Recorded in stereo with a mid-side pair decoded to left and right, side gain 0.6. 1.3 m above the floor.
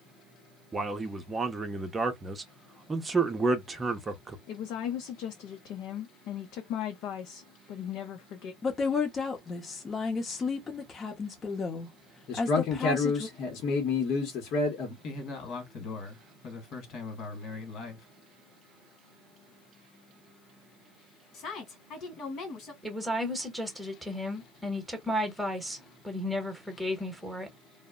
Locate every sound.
0.7 s a man speaking: 20° right, 0.6 m
4.5 s a woman speaking: 70° left, 0.5 m
8.6 s a woman speaking: 30° left, 0.8 m
12.3 s a man speaking: 60° left, 0.9 m
15.0 s a man speaking: 60° left, 1.4 m
21.3 s a woman speaking: 55° left, 1.4 m
22.8 s a woman speaking: straight ahead, 1.1 m